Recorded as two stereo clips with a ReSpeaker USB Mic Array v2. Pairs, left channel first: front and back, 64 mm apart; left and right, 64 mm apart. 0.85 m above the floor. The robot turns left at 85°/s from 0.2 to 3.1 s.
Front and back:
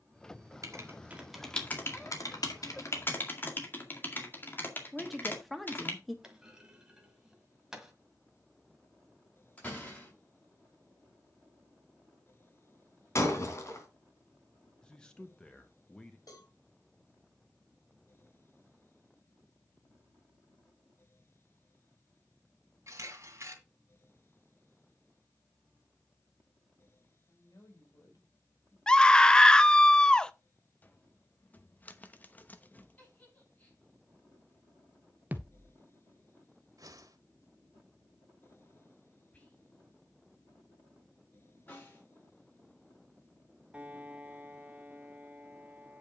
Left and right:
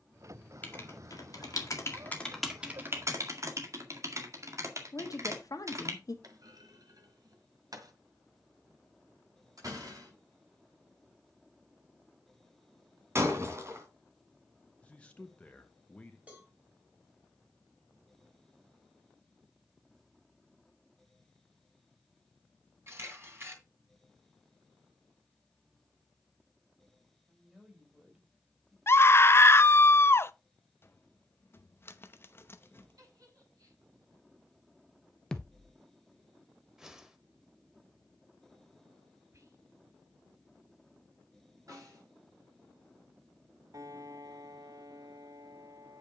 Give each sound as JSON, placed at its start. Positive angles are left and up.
{"t": 0.6, "sound": "writing", "azimuth_deg": 155, "distance_m": 2.0}
{"t": 4.9, "sound": "a woman speaking", "azimuth_deg": 90, "distance_m": 1.6}
{"t": 6.2, "sound": "a clunk", "azimuth_deg": -100, "distance_m": 1.6}
{"t": 9.6, "sound": "a door slam", "azimuth_deg": -60, "distance_m": 5.5}
{"t": 13.2, "sound": "breaking glass", "azimuth_deg": -45, "distance_m": 2.5}
{"t": 14.8, "sound": "a man speaking", "azimuth_deg": 55, "distance_m": 1.0}
{"t": 16.3, "sound": "a cowbell", "azimuth_deg": -20, "distance_m": 4.0}
{"t": 22.9, "sound": "a camera shutter", "azimuth_deg": -140, "distance_m": 2.5}
{"t": 27.3, "sound": "a woman speaking", "azimuth_deg": -10, "distance_m": 3.5}
{"t": 28.9, "sound": "a scream", "azimuth_deg": 70, "distance_m": 0.5}
{"t": 30.8, "sound": "a cupboard door", "azimuth_deg": 55, "distance_m": 0.8}
{"t": 33.0, "sound": "a giggle", "azimuth_deg": -65, "distance_m": 5.5}
{"t": 35.3, "sound": "a thud", "azimuth_deg": 155, "distance_m": 0.9}
{"t": 36.8, "sound": "a whoosh", "azimuth_deg": -170, "distance_m": 1.0}
{"t": 39.3, "sound": "whispering", "azimuth_deg": -65, "distance_m": 1.0}
{"t": 41.7, "sound": "a snare drum", "azimuth_deg": -60, "distance_m": 6.0}
{"t": 43.7, "sound": "a piano", "azimuth_deg": -110, "distance_m": 1.1}